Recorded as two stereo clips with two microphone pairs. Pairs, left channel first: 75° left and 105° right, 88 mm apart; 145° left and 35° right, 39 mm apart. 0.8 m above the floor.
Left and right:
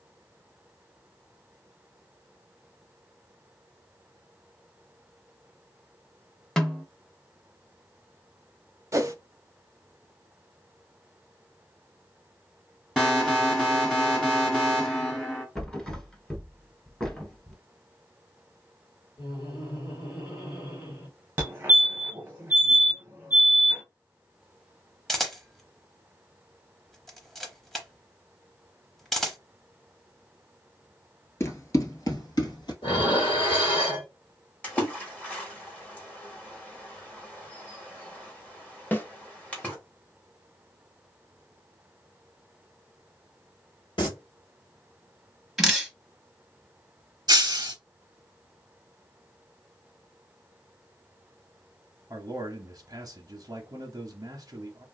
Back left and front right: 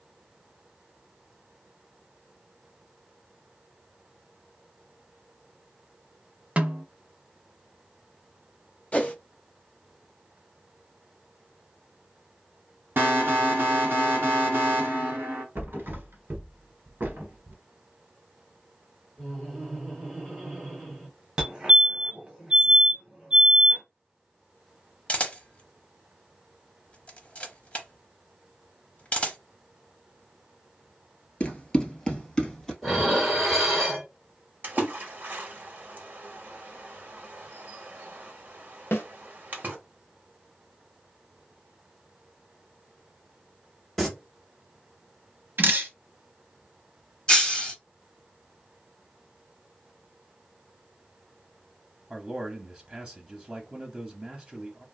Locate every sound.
6.6 s a snare drum: 5° right, 0.6 m
8.9 s a whoosh: 160° right, 0.6 m
13.0 s an alarm: 5° right, 1.3 m
15.6 s a thud: 5° right, 1.5 m
19.2 s laughter: 55° left, 1.6 m
21.4 s a fire alarm: 85° right, 1.3 m
25.1 s a camera shutter: 160° left, 0.7 m
31.4 s running footsteps: 105° left, 0.9 m; by 32.7 s 70° left, 1.3 m
32.8 s dishes clattering: 55° left, 1.4 m
34.6 s a splash: 5° left, 1.3 m
38.9 s a snare drum: 140° left, 0.7 m
44.0 s singing: 65° left, 1.4 m
45.6 s dripping: 20° right, 1.0 m
47.3 s breaking glass: 145° right, 0.7 m
52.1 s a man speaking: 90° right, 0.9 m